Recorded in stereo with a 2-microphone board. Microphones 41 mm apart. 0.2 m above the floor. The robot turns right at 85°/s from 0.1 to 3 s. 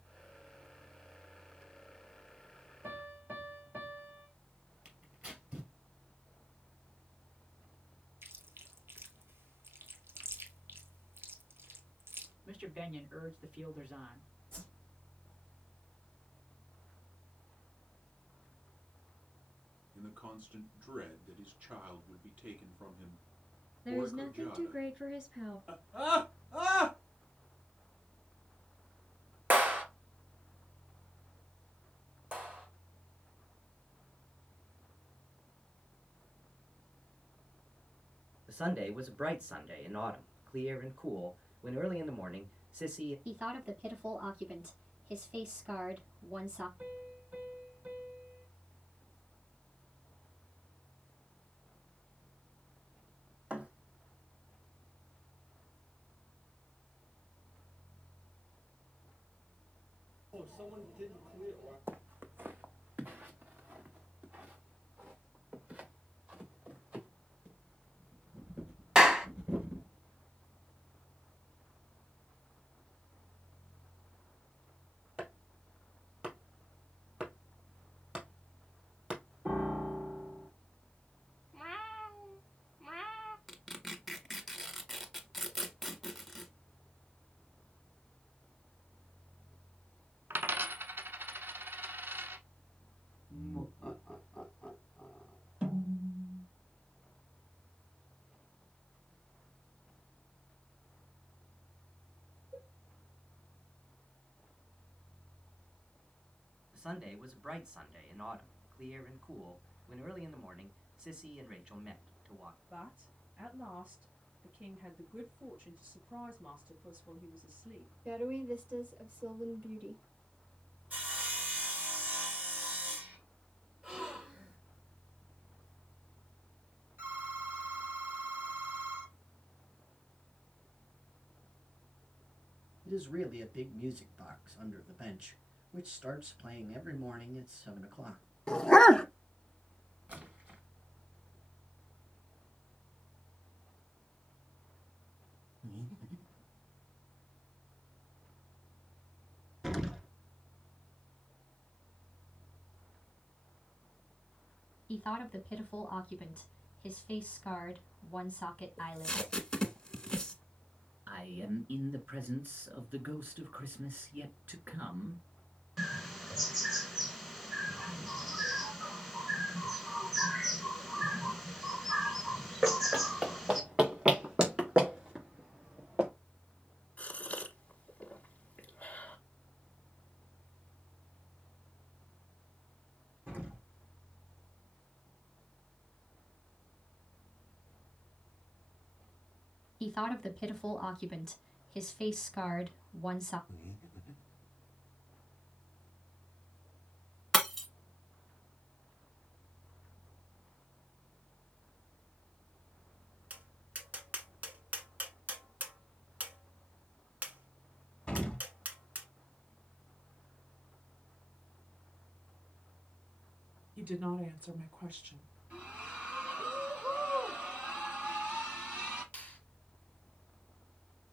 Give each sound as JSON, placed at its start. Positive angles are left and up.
{"t": 2.8, "sound": "a piano", "side_deg": -70, "distance_m": 2.5}
{"t": 4.8, "sound": "tearing paper", "side_deg": -30, "distance_m": 2.5}
{"t": 8.2, "sound": "chewing", "side_deg": -70, "distance_m": 1.1}
{"t": 12.4, "sound": "a man speaking", "side_deg": -25, "distance_m": 1.8}
{"t": 14.5, "sound": "a whoosh", "side_deg": -50, "distance_m": 3.0}
{"t": 19.9, "sound": "a man speaking", "side_deg": -40, "distance_m": 4.5}
{"t": 23.9, "sound": "a woman speaking", "side_deg": -15, "distance_m": 2.5}
{"t": 25.7, "sound": "a scream", "side_deg": -20, "distance_m": 1.4}
{"t": 29.5, "sound": "a clap", "side_deg": -40, "distance_m": 2.0}
{"t": 32.3, "sound": "a clap", "side_deg": -30, "distance_m": 4.5}
{"t": 38.5, "sound": "a man speaking", "side_deg": -30, "distance_m": 2.5}
{"t": 43.2, "sound": "a woman speaking", "side_deg": -35, "distance_m": 4.5}
{"t": 46.8, "sound": "a piano", "side_deg": -30, "distance_m": 4.0}
{"t": 53.5, "sound": "a thud", "side_deg": -30, "distance_m": 1.2}
{"t": 60.3, "sound": "a microwave", "side_deg": -25, "distance_m": 3.0}
{"t": 61.9, "sound": "footsteps", "side_deg": -60, "distance_m": 0.6}
{"t": 67.5, "sound": "breathing", "side_deg": -35, "distance_m": 3.0}
{"t": 69.0, "sound": "a clap", "side_deg": -20, "distance_m": 0.9}
{"t": 75.2, "sound": "chopping", "side_deg": -25, "distance_m": 2.0}
{"t": 79.5, "sound": "a piano", "side_deg": -45, "distance_m": 4.0}
{"t": 81.5, "sound": "a cat meowing", "side_deg": 10, "distance_m": 0.6}
{"t": 83.5, "sound": "tearing paper", "side_deg": 0, "distance_m": 1.1}
{"t": 90.3, "sound": "a dropped coin", "side_deg": -65, "distance_m": 0.6}
{"t": 93.3, "sound": "laughter", "side_deg": 15, "distance_m": 1.5}
{"t": 95.6, "sound": "a snare drum", "side_deg": -30, "distance_m": 3.0}
{"t": 102.5, "sound": "a cowbell", "side_deg": -35, "distance_m": 3.0}
{"t": 106.7, "sound": "a man speaking", "side_deg": -20, "distance_m": 1.5}
{"t": 112.7, "sound": "a man speaking", "side_deg": -35, "distance_m": 4.5}
{"t": 118.0, "sound": "a woman speaking", "side_deg": -40, "distance_m": 4.0}
{"t": 120.9, "sound": "sawing", "side_deg": -40, "distance_m": 2.5}
{"t": 123.8, "sound": "a gasp", "side_deg": -20, "distance_m": 1.4}
{"t": 127.0, "sound": "a phone ringing", "side_deg": -45, "distance_m": 3.0}
{"t": 132.8, "sound": "a man speaking", "side_deg": -25, "distance_m": 2.5}
{"t": 138.5, "sound": "a dog barking", "side_deg": 15, "distance_m": 0.5}
{"t": 140.1, "sound": "a splash", "side_deg": -35, "distance_m": 1.8}
{"t": 145.6, "sound": "breathing", "side_deg": -40, "distance_m": 3.5}
{"t": 149.6, "sound": "an explosion", "side_deg": -5, "distance_m": 0.7}
{"t": 154.9, "sound": "a woman speaking", "side_deg": 30, "distance_m": 1.7}
{"t": 158.8, "sound": "tape being pulled", "side_deg": 15, "distance_m": 0.8}
{"t": 161.1, "sound": "a man speaking", "side_deg": -50, "distance_m": 2.0}
{"t": 165.8, "sound": "a bird", "side_deg": -5, "distance_m": 1.2}
{"t": 172.6, "sound": "running footsteps", "side_deg": -20, "distance_m": 1.5}
{"t": 177.0, "sound": "a gasp", "side_deg": 35, "distance_m": 0.8}
{"t": 183.3, "sound": "an explosion", "side_deg": -45, "distance_m": 3.5}
{"t": 189.8, "sound": "a woman speaking", "side_deg": 10, "distance_m": 1.4}
{"t": 193.5, "sound": "breathing", "side_deg": 70, "distance_m": 0.7}
{"t": 197.3, "sound": "breaking glass", "side_deg": 5, "distance_m": 1.3}
{"t": 203.3, "sound": "tapping", "side_deg": -40, "distance_m": 1.1}
{"t": 208.1, "sound": "an explosion", "side_deg": 25, "distance_m": 1.3}
{"t": 213.8, "sound": "a woman speaking", "side_deg": -35, "distance_m": 2.0}
{"t": 215.5, "sound": "a splash", "side_deg": -35, "distance_m": 4.5}
{"t": 219.1, "sound": "a finger snap", "side_deg": 30, "distance_m": 1.6}